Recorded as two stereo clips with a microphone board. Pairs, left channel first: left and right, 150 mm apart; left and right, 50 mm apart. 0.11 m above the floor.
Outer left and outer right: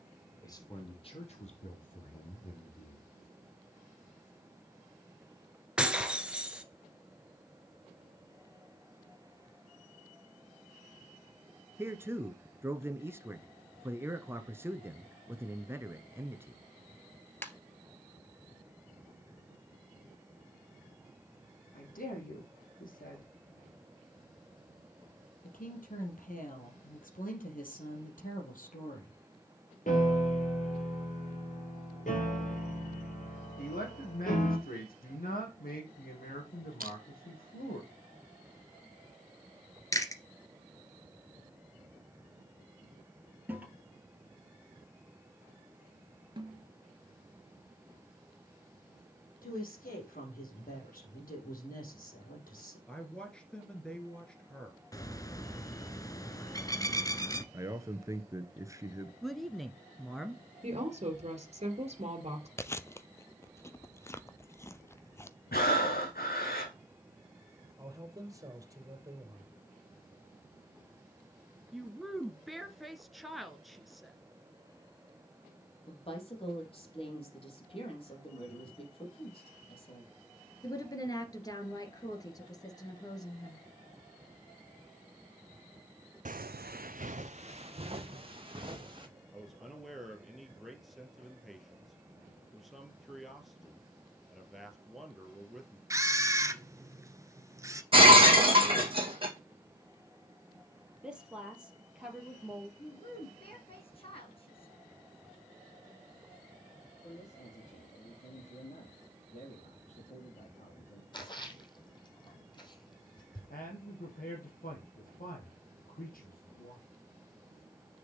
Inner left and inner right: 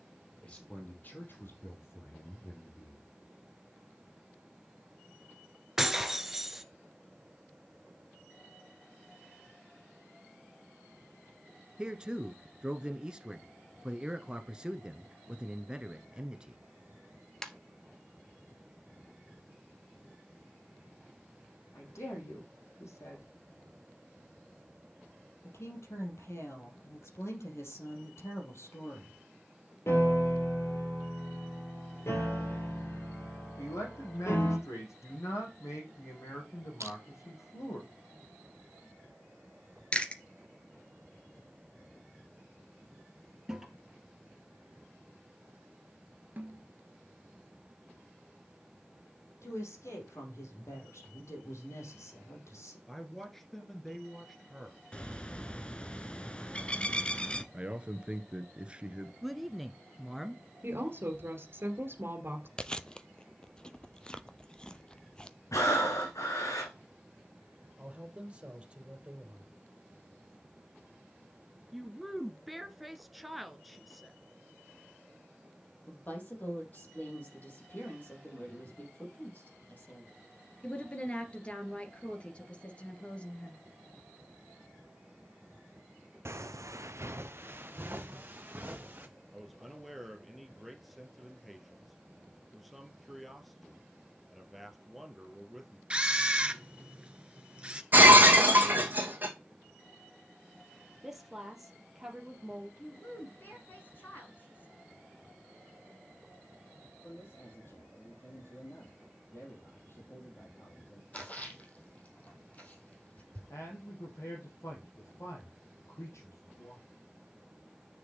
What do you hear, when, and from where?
0.4 s a man speaking: 20° left (ahead or behind), 3.5 m; by 3.0 s 70° left (ahead or behind), 4 m
5.8 s breaking glass: 5° right (ahead or behind), 1.0 m
11.8 s a man speaking: 15° right (ahead or behind), 1.1 m
17.4 s a ringtone: 15° left (ahead or behind), 1.4 m
21.7 s a woman speaking: 65° left (ahead or behind), 5 m
25.4 s a woman speaking: 65° left (ahead or behind), 3.5 m
29.9 s a piano: 55° left (ahead or behind), 3 m
33.6 s a man speaking: 75° left (ahead or behind), 5 m
36.8 s crushing: 70° right (ahead or behind), 1.7 m
39.9 s chewing: 20° left (ahead or behind), 1.9 m
43.5 s a toilet flushing: 10° right (ahead or behind), 1.7 m
46.4 s a snare drum: 35° right (ahead or behind), 1.9 m
49.4 s a woman speaking: 65° left (ahead or behind), 5 m
52.9 s a man speaking: 5° left (ahead or behind), 1.8 m
54.9 s a bird: 20° left (ahead or behind), 0.9 m
57.5 s a man speaking: 20° right (ahead or behind), 1.3 m
59.2 s a man speaking: centre (ahead or behind), 1.1 m
60.6 s a woman speaking: 45° right (ahead or behind), 2 m
62.6 s chewing: 15° left (ahead or behind), 0.5 m
65.5 s breathing: 80° left, 2 m
67.8 s a man speaking: 20° right (ahead or behind), 2.5 m
71.7 s a woman speaking: centre (ahead or behind), 1.1 m
75.9 s a woman speaking: 35° left (ahead or behind), 4.5 m
80.6 s a woman speaking: 25° left (ahead or behind), 2 m
86.2 s footsteps: 55° right (ahead or behind), 0.5 m; by 89.1 s 35° right (ahead or behind), 3 m
89.3 s a man speaking: centre (ahead or behind), 2.0 m
95.9 s a camera shutter: 20° right (ahead or behind), 1.0 m
97.9 s breaking glass: 35° right (ahead or behind), 2 m
101.0 s a woman speaking: 5° right (ahead or behind), 3 m
102.8 s a woman speaking: 40° left (ahead or behind), 5.5 m
107.0 s a man speaking: 55° left (ahead or behind), 4 m
111.1 s a splash: 30° left (ahead or behind), 2.5 m
113.5 s a man speaking: 70° left (ahead or behind), 3 m